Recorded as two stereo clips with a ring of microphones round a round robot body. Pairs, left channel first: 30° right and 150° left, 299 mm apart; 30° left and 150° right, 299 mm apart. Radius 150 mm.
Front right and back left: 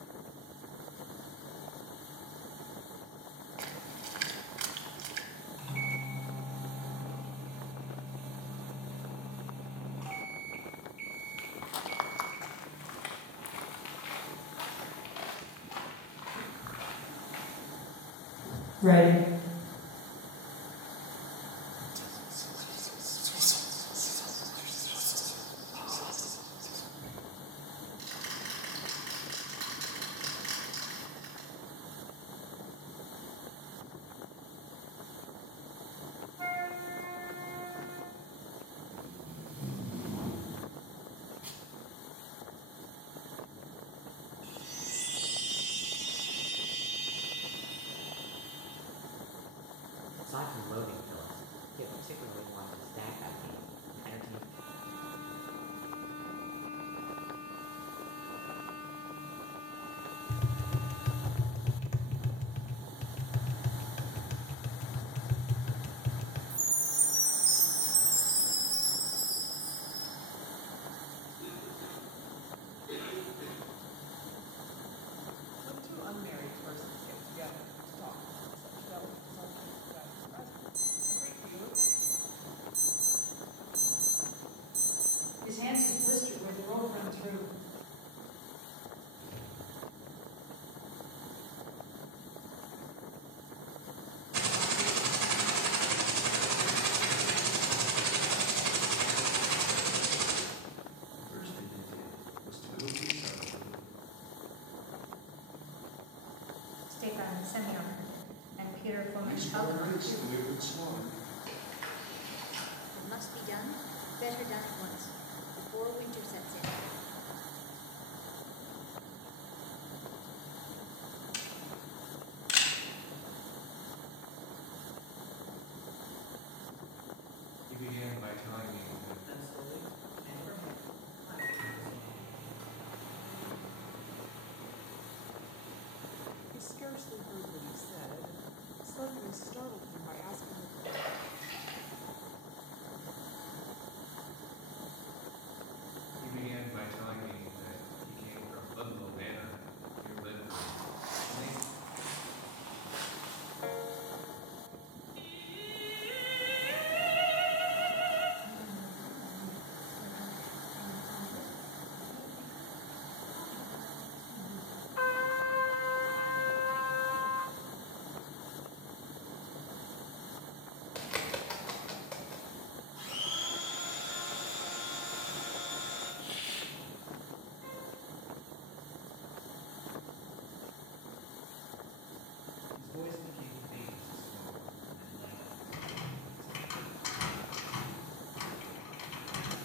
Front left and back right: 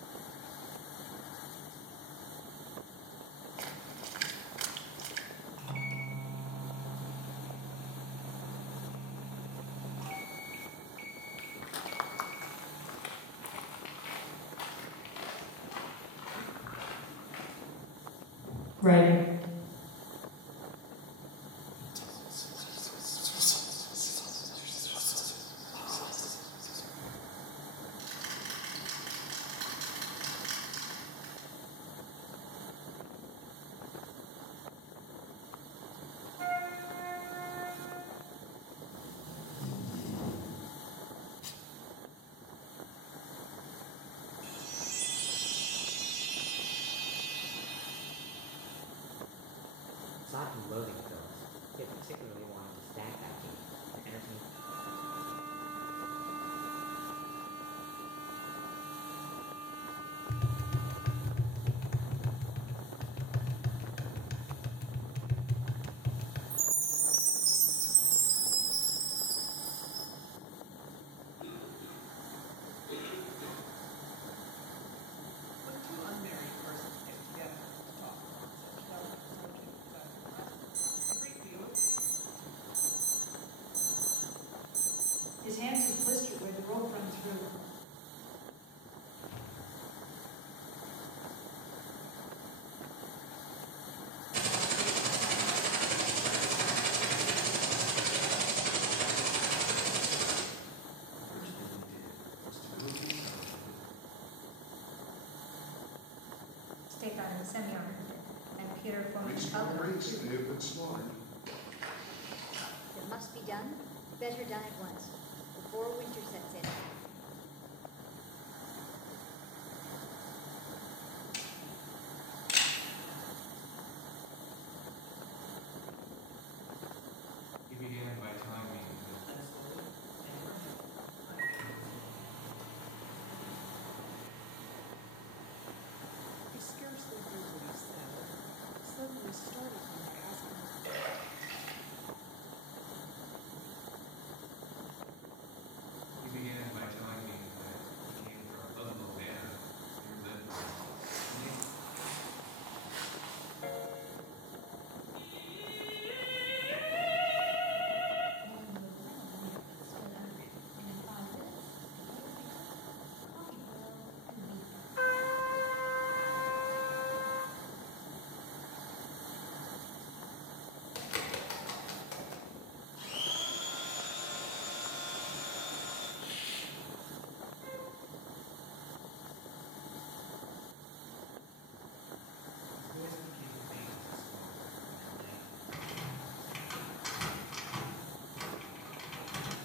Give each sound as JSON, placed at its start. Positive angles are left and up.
{"t": 3.6, "sound": "a splash", "azimuth_deg": -175, "distance_m": 0.9}
{"t": 5.6, "sound": "a microwave", "azimuth_deg": -125, "distance_m": 3.0}
{"t": 11.4, "sound": "footsteps", "azimuth_deg": -30, "distance_m": 0.6}
{"t": 16.6, "sound": "writing", "azimuth_deg": 45, "distance_m": 4.0}
{"t": 21.9, "sound": "whispering", "azimuth_deg": 85, "distance_m": 0.8}
{"t": 27.0, "sound": "ticking", "azimuth_deg": 180, "distance_m": 4.5}
{"t": 36.4, "sound": "a flute", "azimuth_deg": -140, "distance_m": 1.4}
{"t": 38.9, "sound": "tape being pulled", "azimuth_deg": 65, "distance_m": 1.0}
{"t": 44.4, "sound": "a chime", "azimuth_deg": -140, "distance_m": 1.1}
{"t": 50.3, "sound": "a man speaking", "azimuth_deg": 160, "distance_m": 0.9}
{"t": 54.5, "sound": "a violin", "azimuth_deg": -140, "distance_m": 3.5}
{"t": 60.3, "sound": "tapping", "azimuth_deg": 15, "distance_m": 0.7}
{"t": 66.5, "sound": "a chime", "azimuth_deg": -170, "distance_m": 4.5}
{"t": 71.4, "sound": "a cough", "azimuth_deg": 55, "distance_m": 4.0}
{"t": 75.6, "sound": "a woman speaking", "azimuth_deg": -130, "distance_m": 1.7}
{"t": 80.7, "sound": "an alarm", "azimuth_deg": 165, "distance_m": 4.0}
{"t": 85.4, "sound": "a woman speaking", "azimuth_deg": -135, "distance_m": 2.5}
{"t": 89.2, "sound": "a whoosh", "azimuth_deg": 30, "distance_m": 0.6}
{"t": 94.3, "sound": "typing on a keyboard", "azimuth_deg": 150, "distance_m": 1.8}
{"t": 101.2, "sound": "a man speaking", "azimuth_deg": 45, "distance_m": 5.0}
{"t": 102.8, "sound": "crumpling", "azimuth_deg": -45, "distance_m": 0.5}
{"t": 106.9, "sound": "a woman speaking", "azimuth_deg": 180, "distance_m": 1.9}
{"t": 109.2, "sound": "a man speaking", "azimuth_deg": 80, "distance_m": 2.5}
{"t": 111.5, "sound": "chewing", "azimuth_deg": 165, "distance_m": 4.0}
{"t": 113.0, "sound": "a woman speaking", "azimuth_deg": -55, "distance_m": 0.9}
{"t": 116.6, "sound": "a gunshot", "azimuth_deg": 10, "distance_m": 2.0}
{"t": 121.3, "sound": "a camera shutter", "azimuth_deg": -20, "distance_m": 2.0}
{"t": 127.7, "sound": "a man speaking", "azimuth_deg": 45, "distance_m": 4.5}
{"t": 129.2, "sound": "a man speaking", "azimuth_deg": 10, "distance_m": 5.5}
{"t": 131.4, "sound": "a microwave", "azimuth_deg": -140, "distance_m": 3.0}
{"t": 136.5, "sound": "a woman speaking", "azimuth_deg": -105, "distance_m": 0.9}
{"t": 140.8, "sound": "a splash", "azimuth_deg": -140, "distance_m": 2.5}
{"t": 146.2, "sound": "a man speaking", "azimuth_deg": -165, "distance_m": 4.5}
{"t": 150.5, "sound": "footsteps", "azimuth_deg": 115, "distance_m": 0.9}
{"t": 153.6, "sound": "a piano", "azimuth_deg": -30, "distance_m": 0.7}
{"t": 155.2, "sound": "singing", "azimuth_deg": 105, "distance_m": 1.5}
{"t": 158.4, "sound": "a woman speaking", "azimuth_deg": -155, "distance_m": 2.5}
{"t": 165.0, "sound": "a trumpet", "azimuth_deg": -10, "distance_m": 0.6}
{"t": 170.9, "sound": "a bird", "azimuth_deg": 55, "distance_m": 1.7}
{"t": 173.0, "sound": "a blender", "azimuth_deg": 25, "distance_m": 5.5}
{"t": 176.2, "sound": "a hiss", "azimuth_deg": 45, "distance_m": 4.0}
{"t": 177.6, "sound": "a flute", "azimuth_deg": 155, "distance_m": 3.5}
{"t": 182.8, "sound": "a man speaking", "azimuth_deg": -140, "distance_m": 4.5}
{"t": 185.7, "sound": "a rattle", "azimuth_deg": -60, "distance_m": 1.4}